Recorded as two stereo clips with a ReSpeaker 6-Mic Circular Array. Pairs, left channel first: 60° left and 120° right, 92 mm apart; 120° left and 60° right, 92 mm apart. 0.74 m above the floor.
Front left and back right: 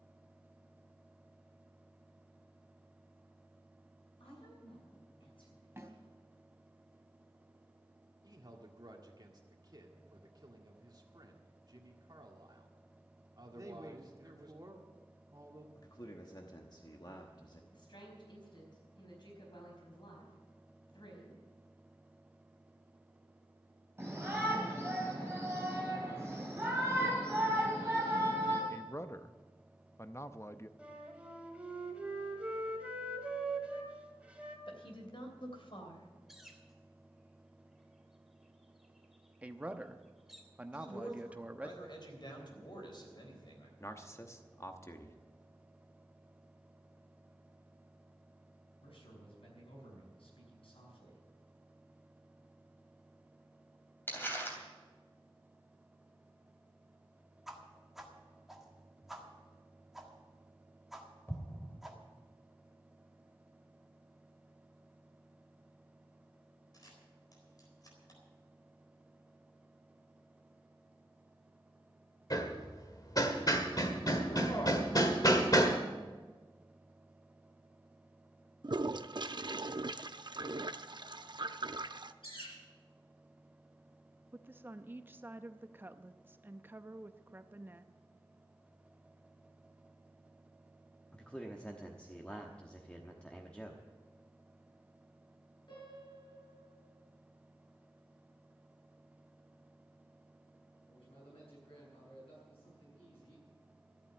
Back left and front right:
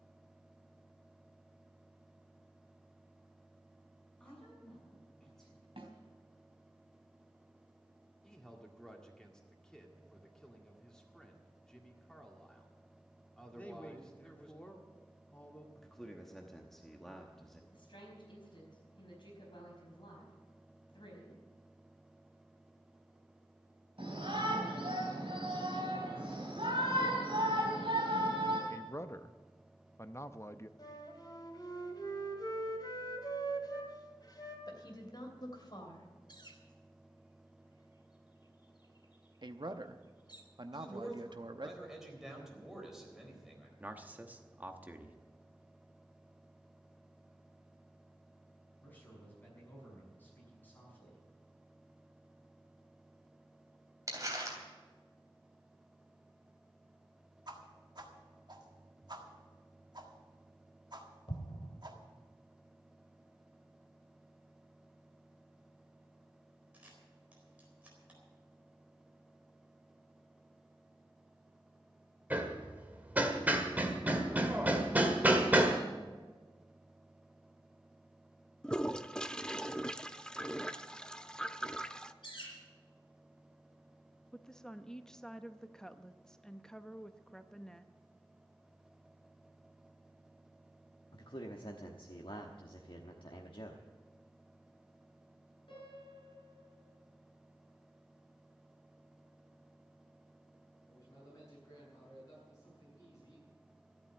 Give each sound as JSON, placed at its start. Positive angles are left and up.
{"t": 4.2, "sound": "a woman speaking", "azimuth_deg": 45, "distance_m": 7.5}
{"t": 5.8, "sound": "a snare drum", "azimuth_deg": -55, "distance_m": 3.5}
{"t": 8.2, "sound": "a man speaking", "azimuth_deg": -155, "distance_m": 2.0}
{"t": 13.5, "sound": "a man speaking", "azimuth_deg": -165, "distance_m": 2.0}
{"t": 15.8, "sound": "a man speaking", "azimuth_deg": 35, "distance_m": 1.1}
{"t": 17.7, "sound": "a woman speaking", "azimuth_deg": 95, "distance_m": 4.5}
{"t": 24.0, "sound": "a shout", "azimuth_deg": -55, "distance_m": 3.5}
{"t": 28.7, "sound": "a man speaking", "azimuth_deg": 90, "distance_m": 0.5}
{"t": 30.8, "sound": "a flute", "azimuth_deg": 160, "distance_m": 2.5}
{"t": 34.7, "sound": "a woman speaking", "azimuth_deg": 80, "distance_m": 3.0}
{"t": 36.3, "sound": "a bird", "azimuth_deg": 150, "distance_m": 3.0}
{"t": 39.4, "sound": "a man speaking", "azimuth_deg": -50, "distance_m": 0.8}
{"t": 40.7, "sound": "a man speaking", "azimuth_deg": 25, "distance_m": 4.0}
{"t": 43.8, "sound": "a man speaking", "azimuth_deg": 10, "distance_m": 1.0}
{"t": 48.8, "sound": "a man speaking", "azimuth_deg": 50, "distance_m": 6.0}
{"t": 54.1, "sound": "crumpling", "azimuth_deg": -10, "distance_m": 3.0}
{"t": 57.5, "sound": "a whoosh", "azimuth_deg": -35, "distance_m": 1.6}
{"t": 61.3, "sound": "an explosion", "azimuth_deg": 125, "distance_m": 1.5}
{"t": 66.7, "sound": "a camera shutter", "azimuth_deg": 15, "distance_m": 4.0}
{"t": 72.3, "sound": "hammering", "azimuth_deg": 10, "distance_m": 1.5}
{"t": 78.6, "sound": "a toilet flushing", "azimuth_deg": -160, "distance_m": 0.5}
{"t": 82.2, "sound": "a bird", "azimuth_deg": 85, "distance_m": 6.0}
{"t": 84.3, "sound": "a woman speaking", "azimuth_deg": -160, "distance_m": 0.6}
{"t": 91.1, "sound": "a man speaking", "azimuth_deg": 135, "distance_m": 1.0}
{"t": 95.7, "sound": "a piano", "azimuth_deg": 95, "distance_m": 9.0}
{"t": 100.9, "sound": "a man speaking", "azimuth_deg": 65, "distance_m": 8.5}